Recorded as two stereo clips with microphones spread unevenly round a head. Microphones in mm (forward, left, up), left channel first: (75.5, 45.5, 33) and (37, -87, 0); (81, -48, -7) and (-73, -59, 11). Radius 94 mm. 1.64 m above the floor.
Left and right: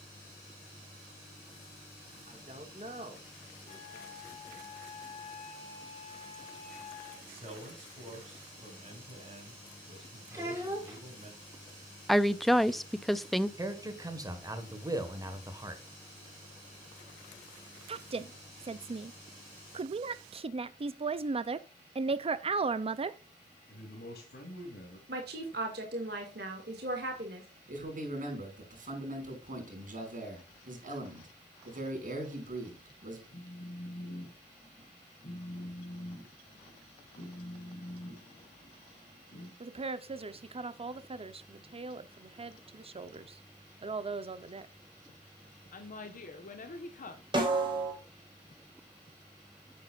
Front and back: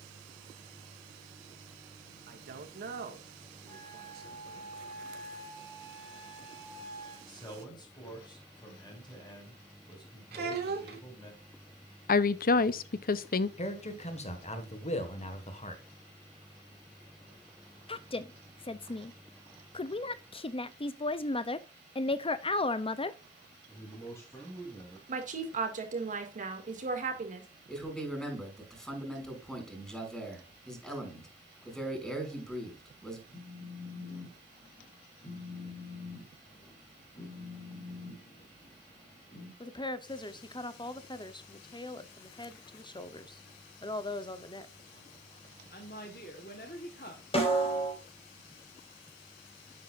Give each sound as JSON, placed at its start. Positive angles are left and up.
{"t": 2.3, "sound": "a man speaking", "azimuth_deg": -170, "distance_m": 1.7}
{"t": 3.7, "sound": "a flute", "azimuth_deg": 75, "distance_m": 2.0}
{"t": 7.3, "sound": "a man speaking", "azimuth_deg": -60, "distance_m": 5.5}
{"t": 10.3, "sound": "a child speaking", "azimuth_deg": 170, "distance_m": 2.5}
{"t": 12.1, "sound": "a woman speaking", "azimuth_deg": -5, "distance_m": 0.5}
{"t": 13.6, "sound": "a man speaking", "azimuth_deg": -40, "distance_m": 1.6}
{"t": 17.9, "sound": "a woman speaking", "azimuth_deg": -55, "distance_m": 0.5}
{"t": 23.7, "sound": "a man speaking", "azimuth_deg": 80, "distance_m": 3.0}
{"t": 25.1, "sound": "a woman speaking", "azimuth_deg": -140, "distance_m": 2.0}
{"t": 27.7, "sound": "a man speaking", "azimuth_deg": -80, "distance_m": 6.0}
{"t": 33.3, "sound": "a phone buzzing", "azimuth_deg": 60, "distance_m": 3.0}
{"t": 39.6, "sound": "a woman speaking", "azimuth_deg": -60, "distance_m": 0.8}
{"t": 45.7, "sound": "a woman speaking", "azimuth_deg": 50, "distance_m": 1.3}
{"t": 47.3, "sound": "a snare drum", "azimuth_deg": -50, "distance_m": 4.5}